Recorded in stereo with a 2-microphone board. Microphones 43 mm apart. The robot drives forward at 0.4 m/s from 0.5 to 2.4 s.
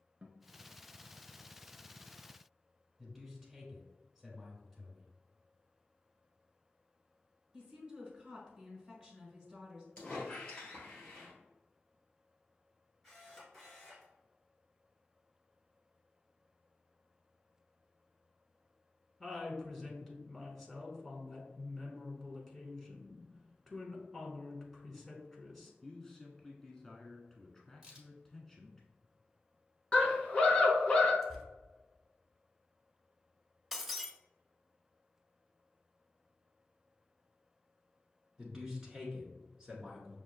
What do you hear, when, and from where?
0.2 s a guitar: 25° right (ahead or behind), 0.7 m
3.0 s a man speaking: 5° right (ahead or behind), 1.8 m
7.5 s a woman speaking: 25° right (ahead or behind), 1.6 m
10.0 s a squeak: 20° left (ahead or behind), 1.6 m
13.0 s a camera shutter: 10° left (ahead or behind), 1.9 m
19.2 s a woman speaking: centre (ahead or behind), 1.1 m
25.8 s a man speaking: 10° left (ahead or behind), 1.1 m
27.8 s a crack: 25° right (ahead or behind), 1.4 m
29.9 s a scream: 25° left (ahead or behind), 1.6 m
31.2 s tearing paper: centre (ahead or behind), 0.9 m
33.7 s breaking glass: 5° right (ahead or behind), 0.5 m
38.4 s a man speaking: 15° right (ahead or behind), 1.5 m